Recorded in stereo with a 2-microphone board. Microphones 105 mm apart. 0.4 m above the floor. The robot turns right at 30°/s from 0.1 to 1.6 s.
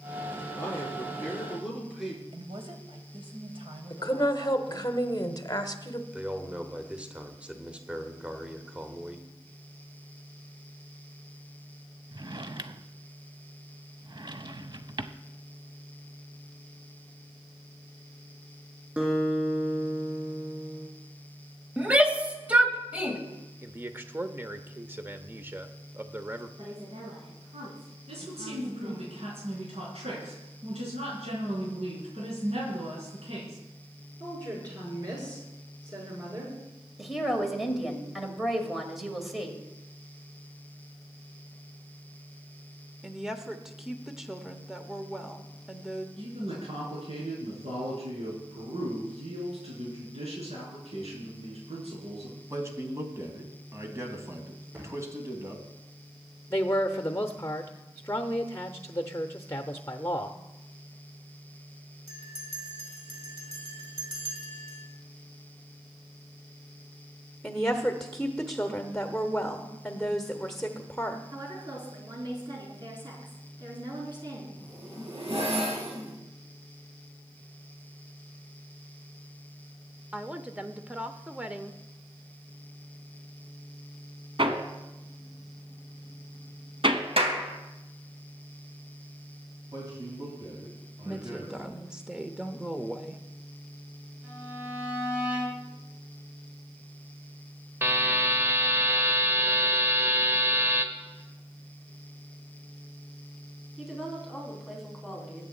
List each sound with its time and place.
0.6 s a man speaking: 150° left, 5.5 m; by 2.2 s 175° right, 5.5 m
2.3 s a woman speaking: 55° right (ahead or behind), 2.5 m
3.9 s a woman speaking: 40° left (ahead or behind), 1.1 m
6.1 s a man speaking: 10° right (ahead or behind), 1.3 m
12.1 s a drawer: 45° right (ahead or behind), 0.6 m
19.0 s a guitar: 15° right (ahead or behind), 3.5 m
21.8 s a shout: 10° right (ahead or behind), 1.8 m
23.6 s a man speaking: 20° right (ahead or behind), 0.9 m
26.6 s a woman speaking: 65° right (ahead or behind), 3.5 m
28.1 s a woman speaking: 80° right, 5.5 m
34.2 s a woman speaking: 40° right (ahead or behind), 6.5 m
37.0 s a woman speaking: centre (ahead or behind), 2 m
43.0 s a woman speaking: 5° right (ahead or behind), 1.1 m
46.2 s a man speaking: 75° right (ahead or behind), 5 m
52.5 s a man speaking: 25° right (ahead or behind), 2.5 m
54.7 s a thud: 40° right (ahead or behind), 6.5 m
56.5 s a man speaking: 20° left (ahead or behind), 0.8 m
62.1 s a bell: 65° right (ahead or behind), 2 m
67.4 s a woman speaking: centre (ahead or behind), 1.2 m
71.3 s a woman speaking: 45° right (ahead or behind), 4.5 m
74.6 s a zipper: 65° right (ahead or behind), 6.5 m
80.1 s a woman speaking: 10° right (ahead or behind), 0.8 m
84.4 s hammering: 55° right (ahead or behind), 1.3 m
87.2 s a clap: 65° right (ahead or behind), 2.5 m
89.7 s a man speaking: 40° right (ahead or behind), 3 m
91.0 s a woman speaking: 5° right (ahead or behind), 0.8 m
94.2 s a violin: 20° right (ahead or behind), 8.5 m
97.8 s a buzzer: 20° right (ahead or behind), 0.9 m
103.8 s a woman speaking: centre (ahead or behind), 4 m